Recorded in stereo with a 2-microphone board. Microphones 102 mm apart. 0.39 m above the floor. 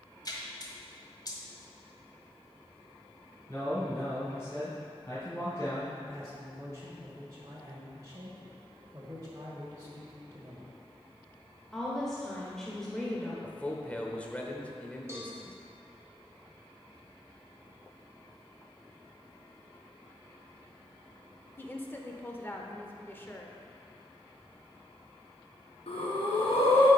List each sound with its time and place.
0.2 s a splash: 40° left (ahead or behind), 1.4 m
3.5 s a man speaking: 25° left (ahead or behind), 3 m
6.0 s a man speaking: 35° right (ahead or behind), 1.3 m
11.7 s a woman speaking: 5° left (ahead or behind), 1.3 m
13.4 s a man speaking: 15° left (ahead or behind), 1.0 m
15.1 s a cowbell: 25° right (ahead or behind), 2.0 m
21.6 s a woman speaking: 20° left (ahead or behind), 0.8 m
25.9 s breathing: 75° left (ahead or behind), 1.8 m